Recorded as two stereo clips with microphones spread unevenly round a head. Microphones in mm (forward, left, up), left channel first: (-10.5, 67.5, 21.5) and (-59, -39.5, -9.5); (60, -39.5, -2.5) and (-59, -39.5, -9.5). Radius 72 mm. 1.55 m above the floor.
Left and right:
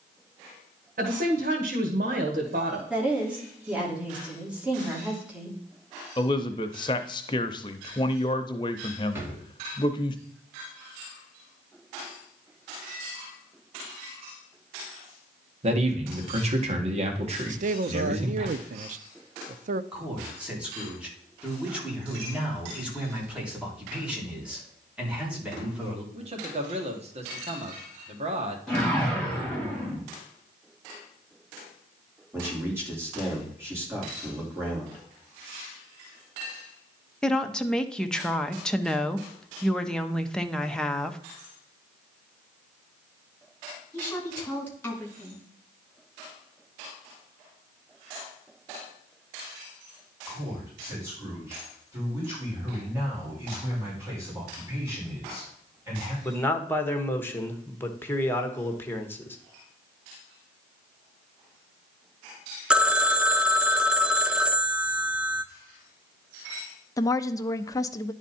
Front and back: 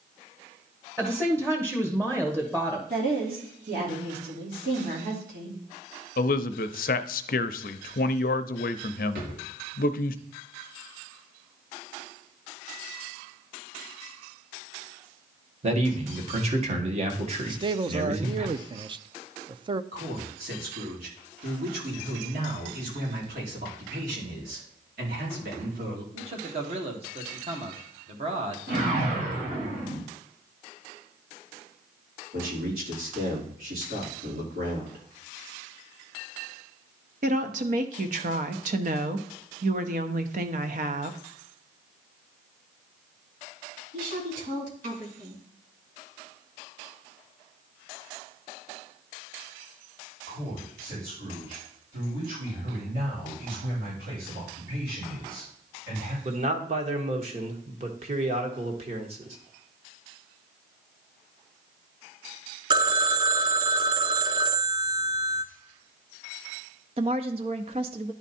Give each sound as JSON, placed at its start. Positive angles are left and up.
{"t": 1.0, "sound": "a woman speaking", "azimuth_deg": -115, "distance_m": 1.5}
{"t": 2.9, "sound": "a woman speaking", "azimuth_deg": 165, "distance_m": 3.0}
{"t": 6.2, "sound": "a man speaking", "azimuth_deg": 5, "distance_m": 0.6}
{"t": 9.2, "sound": "a drawer", "azimuth_deg": 170, "distance_m": 2.5}
{"t": 15.6, "sound": "a man speaking", "azimuth_deg": -150, "distance_m": 1.7}
{"t": 17.5, "sound": "a man speaking", "azimuth_deg": -135, "distance_m": 0.5}
{"t": 19.9, "sound": "a man speaking", "azimuth_deg": 165, "distance_m": 3.5}
{"t": 26.1, "sound": "a man speaking", "azimuth_deg": -145, "distance_m": 1.9}
{"t": 28.7, "sound": "a whoosh", "azimuth_deg": 150, "distance_m": 3.5}
{"t": 32.3, "sound": "a man speaking", "azimuth_deg": 175, "distance_m": 3.5}
{"t": 37.2, "sound": "a woman speaking", "azimuth_deg": 145, "distance_m": 0.8}
{"t": 43.9, "sound": "a woman speaking", "azimuth_deg": 140, "distance_m": 3.0}
{"t": 50.3, "sound": "a man speaking", "azimuth_deg": 175, "distance_m": 5.0}
{"t": 56.2, "sound": "a man speaking", "azimuth_deg": 135, "distance_m": 1.3}
{"t": 62.7, "sound": "a phone ringing", "azimuth_deg": 150, "distance_m": 0.5}
{"t": 67.0, "sound": "a woman speaking", "azimuth_deg": 125, "distance_m": 0.5}